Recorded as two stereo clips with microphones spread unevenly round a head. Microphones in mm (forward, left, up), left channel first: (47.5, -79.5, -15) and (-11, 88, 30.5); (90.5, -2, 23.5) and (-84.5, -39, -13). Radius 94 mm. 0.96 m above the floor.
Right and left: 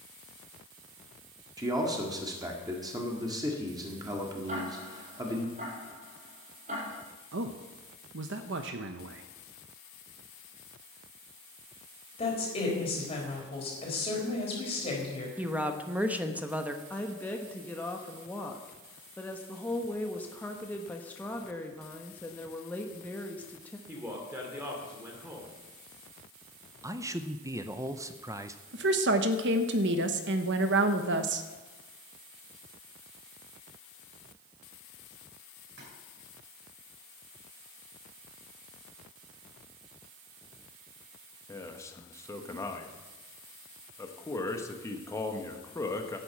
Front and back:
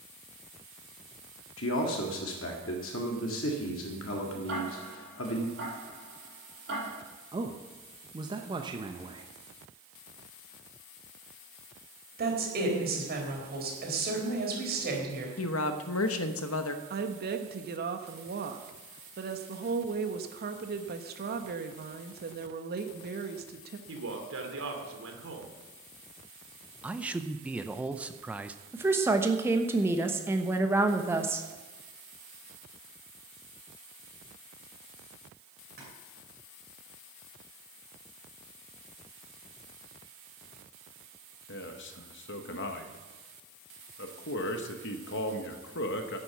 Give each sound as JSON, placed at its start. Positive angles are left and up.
{"t": 1.6, "sound": "a man speaking", "azimuth_deg": 40, "distance_m": 1.7}
{"t": 4.5, "sound": "ticking", "azimuth_deg": 160, "distance_m": 7.0}
{"t": 7.3, "sound": "a man speaking", "azimuth_deg": 135, "distance_m": 0.7}
{"t": 12.2, "sound": "a woman speaking", "azimuth_deg": -130, "distance_m": 4.0}
{"t": 15.4, "sound": "a woman speaking", "azimuth_deg": 20, "distance_m": 1.1}
{"t": 16.9, "sound": "a woman speaking", "azimuth_deg": -145, "distance_m": 1.1}
{"t": 23.9, "sound": "a man speaking", "azimuth_deg": -170, "distance_m": 2.5}
{"t": 26.8, "sound": "a man speaking", "azimuth_deg": -165, "distance_m": 0.6}
{"t": 28.7, "sound": "a woman speaking", "azimuth_deg": 130, "distance_m": 1.1}
{"t": 35.7, "sound": "a splash", "azimuth_deg": 145, "distance_m": 6.5}
{"t": 41.5, "sound": "a man speaking", "azimuth_deg": -5, "distance_m": 1.5}